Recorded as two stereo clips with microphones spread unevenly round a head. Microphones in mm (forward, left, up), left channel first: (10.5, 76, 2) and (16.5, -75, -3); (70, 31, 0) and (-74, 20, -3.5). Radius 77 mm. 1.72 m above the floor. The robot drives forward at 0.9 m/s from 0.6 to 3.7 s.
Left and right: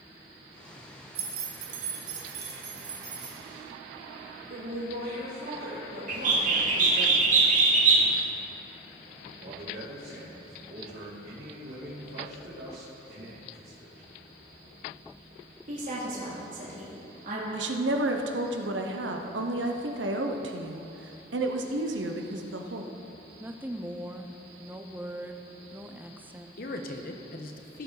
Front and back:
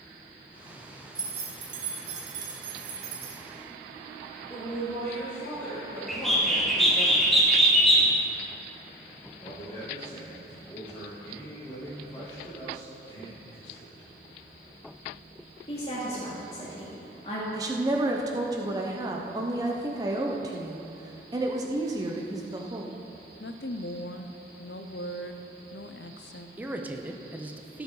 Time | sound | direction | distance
1.1 | keys jangling | 90° right | 1.2 m
4.5 | a woman speaking | 75° right | 2 m
6.1 | a bird | 80° right | 1.7 m
9.4 | a man speaking | 65° right | 3 m
15.7 | a woman speaking | 50° right | 3 m
17.5 | a woman speaking | 105° right | 1.0 m
23.4 | a woman speaking | 10° right | 0.7 m
26.6 | a man speaking | 105° left | 0.9 m